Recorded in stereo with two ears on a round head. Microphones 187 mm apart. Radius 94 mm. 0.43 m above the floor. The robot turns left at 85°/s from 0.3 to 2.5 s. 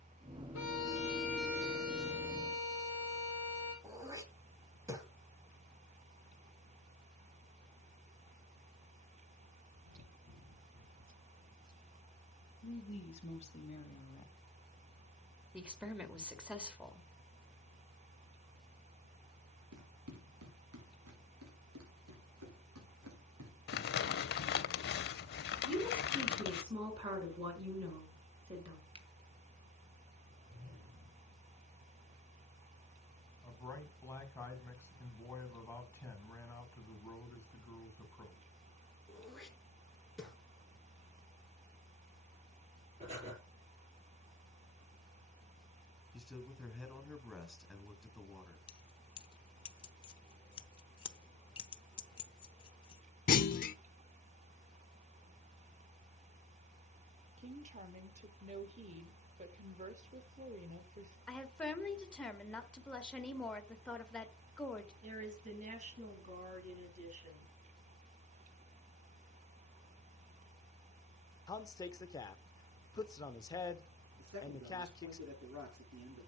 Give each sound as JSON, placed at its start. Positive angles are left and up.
{"t": 0.5, "sound": "a violin", "azimuth_deg": 80, "distance_m": 7.5}
{"t": 3.8, "sound": "throat clearing", "side_deg": -15, "distance_m": 2.0}
{"t": 9.7, "sound": "chewing", "side_deg": -70, "distance_m": 5.5}
{"t": 12.6, "sound": "a woman speaking", "side_deg": 30, "distance_m": 2.5}
{"t": 15.5, "sound": "a woman speaking", "side_deg": -5, "distance_m": 1.8}
{"t": 19.7, "sound": "running footsteps", "side_deg": -85, "distance_m": 3.5}
{"t": 23.7, "sound": "crumpling", "side_deg": 50, "distance_m": 0.7}
{"t": 25.6, "sound": "a woman speaking", "side_deg": -30, "distance_m": 4.5}
{"t": 28.9, "sound": "a finger snap", "side_deg": -25, "distance_m": 1.8}
{"t": 30.3, "sound": "a whoosh", "side_deg": -40, "distance_m": 2.5}
{"t": 33.4, "sound": "a man speaking", "side_deg": 15, "distance_m": 3.5}
{"t": 39.1, "sound": "throat clearing", "side_deg": 0, "distance_m": 3.0}
{"t": 43.0, "sound": "breathing", "side_deg": -30, "distance_m": 5.5}
{"t": 46.1, "sound": "a man speaking", "side_deg": 0, "distance_m": 2.5}
{"t": 48.7, "sound": "keys jangling", "side_deg": 25, "distance_m": 0.9}
{"t": 53.3, "sound": "a clunk", "side_deg": 40, "distance_m": 0.8}
{"t": 57.4, "sound": "a woman speaking", "side_deg": -35, "distance_m": 1.4}
{"t": 61.3, "sound": "a woman speaking", "side_deg": 5, "distance_m": 1.6}
{"t": 65.0, "sound": "a woman speaking", "side_deg": -35, "distance_m": 3.5}
{"t": 71.5, "sound": "a man speaking", "side_deg": 20, "distance_m": 0.9}
{"t": 74.2, "sound": "a man speaking", "side_deg": -80, "distance_m": 7.0}